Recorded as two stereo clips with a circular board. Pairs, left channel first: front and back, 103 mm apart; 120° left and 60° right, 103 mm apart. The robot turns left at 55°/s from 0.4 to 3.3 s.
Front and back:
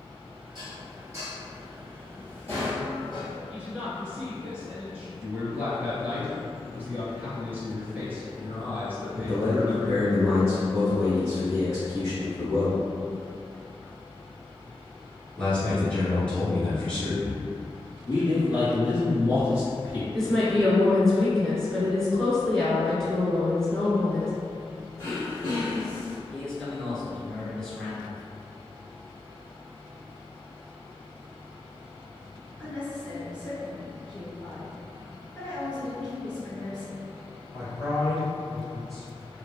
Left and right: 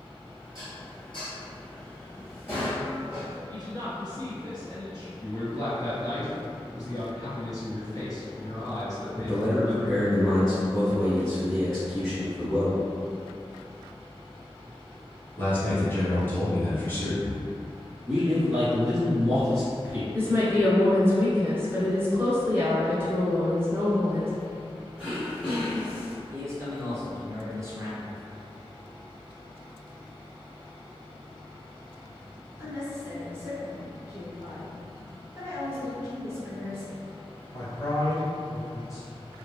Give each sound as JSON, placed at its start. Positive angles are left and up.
{"t": 0.6, "sound": "dishes clattering", "azimuth_deg": 165, "distance_m": 1.3}
{"t": 3.5, "sound": "a woman speaking", "azimuth_deg": -55, "distance_m": 1.4}
{"t": 5.2, "sound": "a man speaking", "azimuth_deg": 120, "distance_m": 1.5}
{"t": 9.2, "sound": "a man speaking", "azimuth_deg": 25, "distance_m": 1.7}
{"t": 15.4, "sound": "a man speaking", "azimuth_deg": 70, "distance_m": 1.4}
{"t": 18.1, "sound": "a man speaking", "azimuth_deg": -15, "distance_m": 1.7}
{"t": 20.1, "sound": "a woman speaking", "azimuth_deg": -80, "distance_m": 1.1}
{"t": 25.0, "sound": "throat clearing", "azimuth_deg": 0, "distance_m": 1.5}
{"t": 26.3, "sound": "a man speaking", "azimuth_deg": -75, "distance_m": 1.2}
{"t": 32.6, "sound": "a woman speaking", "azimuth_deg": -60, "distance_m": 1.3}
{"t": 37.5, "sound": "a man speaking", "azimuth_deg": 85, "distance_m": 1.7}